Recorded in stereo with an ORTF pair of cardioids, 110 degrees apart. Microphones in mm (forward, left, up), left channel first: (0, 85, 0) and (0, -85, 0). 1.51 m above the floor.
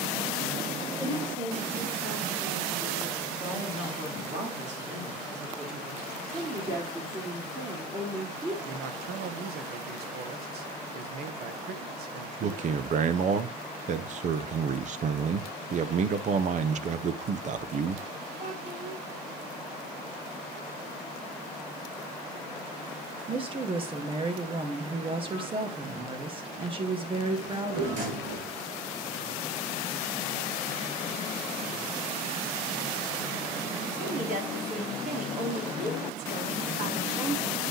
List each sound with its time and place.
1.0 s a woman speaking: 20° right, 2 m; by 3.3 s 70° right, 4.5 m
3.4 s a woman speaking: 45° right, 4 m
6.2 s a woman speaking: 30° right, 3.5 m
8.7 s a man speaking: 65° right, 1.2 m
12.4 s a man speaking: 45° right, 0.7 m
18.4 s a child speaking: 55° right, 5 m
23.3 s a woman speaking: 30° right, 1.7 m
27.4 s a drawer: 50° right, 6.5 m
33.9 s a woman speaking: 55° right, 3.5 m